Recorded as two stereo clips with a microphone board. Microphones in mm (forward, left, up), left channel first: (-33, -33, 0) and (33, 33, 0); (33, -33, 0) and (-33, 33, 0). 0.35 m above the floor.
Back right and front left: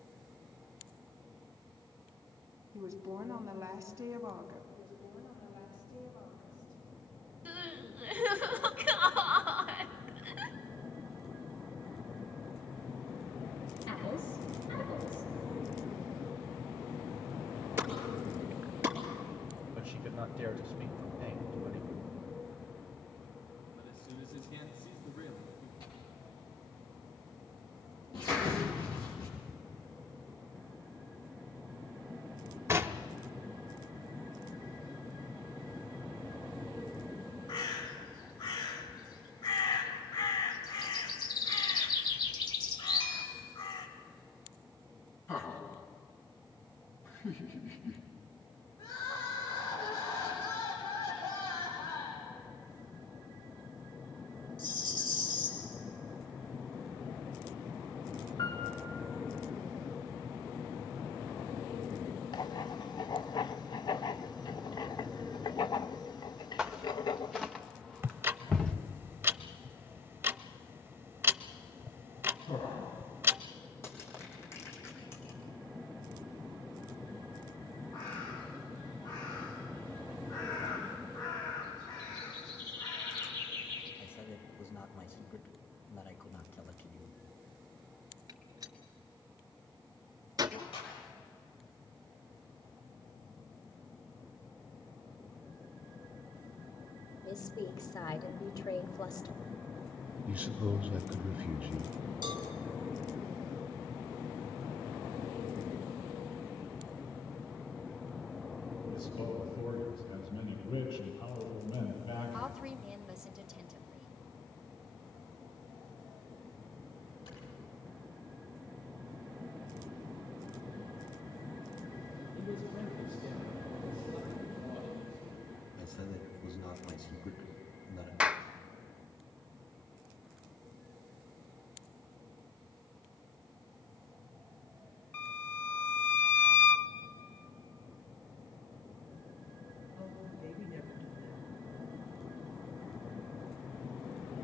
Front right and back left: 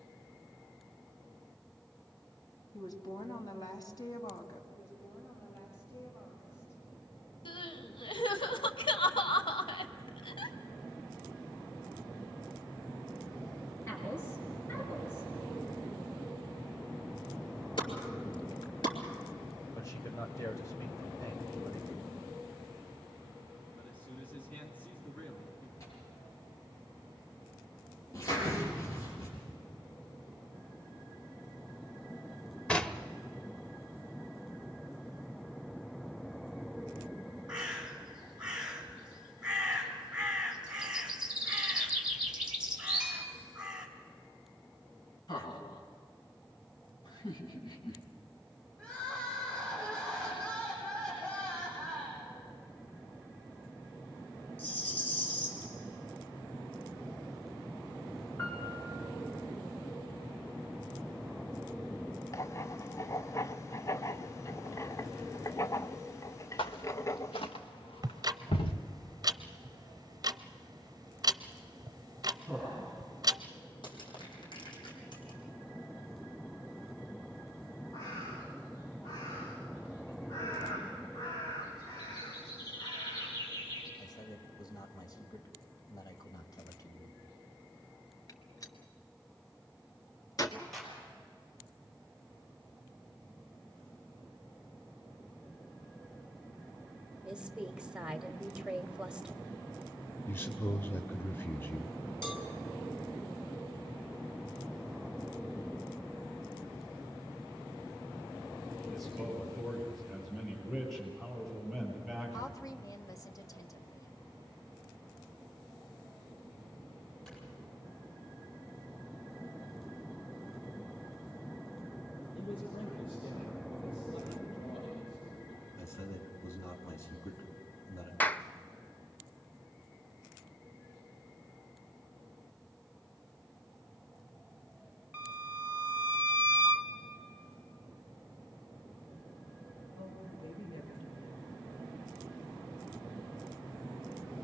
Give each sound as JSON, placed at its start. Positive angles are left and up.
{"t": 2.7, "sound": "a woman speaking", "azimuth_deg": -10, "distance_m": 2.5}
{"t": 4.7, "sound": "a woman speaking", "azimuth_deg": -105, "distance_m": 9.0}
{"t": 7.5, "sound": "crying", "azimuth_deg": -25, "distance_m": 1.1}
{"t": 13.9, "sound": "a woman speaking", "azimuth_deg": -105, "distance_m": 6.0}
{"t": 17.8, "sound": "a pop", "azimuth_deg": -20, "distance_m": 3.0}
{"t": 19.7, "sound": "a man speaking", "azimuth_deg": -25, "distance_m": 1.8}
{"t": 23.8, "sound": "a man speaking", "azimuth_deg": -115, "distance_m": 4.0}
{"t": 25.8, "sound": "tearing paper", "azimuth_deg": -100, "distance_m": 7.5}
{"t": 28.3, "sound": "a clap", "azimuth_deg": -85, "distance_m": 6.5}
{"t": 32.7, "sound": "knocking", "azimuth_deg": 20, "distance_m": 1.0}
{"t": 37.5, "sound": "a bird", "azimuth_deg": -145, "distance_m": 2.5}
{"t": 43.0, "sound": "a bell", "azimuth_deg": -150, "distance_m": 3.5}
{"t": 45.3, "sound": "laughter", "azimuth_deg": -75, "distance_m": 3.5}
{"t": 48.8, "sound": "crying", "azimuth_deg": -125, "distance_m": 9.0}
{"t": 54.6, "sound": "a rattle", "azimuth_deg": -120, "distance_m": 5.5}
{"t": 58.4, "sound": "a piano", "azimuth_deg": -105, "distance_m": 4.0}
{"t": 62.3, "sound": "writing", "azimuth_deg": -100, "distance_m": 0.6}
{"t": 66.6, "sound": "footsteps", "azimuth_deg": -40, "distance_m": 1.0}
{"t": 68.0, "sound": "ticking", "azimuth_deg": 100, "distance_m": 0.6}
{"t": 72.5, "sound": "laughter", "azimuth_deg": -145, "distance_m": 8.0}
{"t": 73.8, "sound": "crushing", "azimuth_deg": -75, "distance_m": 4.0}
{"t": 77.9, "sound": "a bird", "azimuth_deg": -90, "distance_m": 6.0}
{"t": 84.0, "sound": "a man speaking", "azimuth_deg": -75, "distance_m": 2.0}
{"t": 88.3, "sound": "a gunshot", "azimuth_deg": 0, "distance_m": 1.6}
{"t": 90.7, "sound": "a clap", "azimuth_deg": -135, "distance_m": 7.0}
{"t": 97.2, "sound": "a woman speaking", "azimuth_deg": -150, "distance_m": 1.2}
{"t": 100.3, "sound": "a man speaking", "azimuth_deg": -10, "distance_m": 0.9}
{"t": 102.2, "sound": "a cowbell", "azimuth_deg": 35, "distance_m": 2.5}
{"t": 108.9, "sound": "a man speaking", "azimuth_deg": -135, "distance_m": 8.0}
{"t": 112.3, "sound": "a woman speaking", "azimuth_deg": -35, "distance_m": 1.5}
{"t": 117.3, "sound": "snoring", "azimuth_deg": -130, "distance_m": 7.5}
{"t": 122.3, "sound": "a man speaking", "azimuth_deg": -65, "distance_m": 8.5}
{"t": 125.8, "sound": "a man speaking", "azimuth_deg": -105, "distance_m": 4.0}
{"t": 128.2, "sound": "a clap", "azimuth_deg": -15, "distance_m": 0.6}
{"t": 135.1, "sound": "a violin", "azimuth_deg": -175, "distance_m": 1.0}
{"t": 139.9, "sound": "a woman speaking", "azimuth_deg": -75, "distance_m": 5.5}